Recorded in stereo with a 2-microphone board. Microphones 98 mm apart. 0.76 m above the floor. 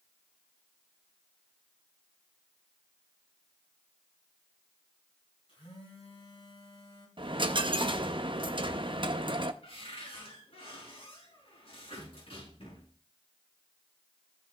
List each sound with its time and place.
5.5 s a phone buzzing: 80° left, 3.5 m
7.2 s a dropped coin: 60° right (ahead or behind), 0.7 m
9.6 s a cupboard door: 80° left, 7 m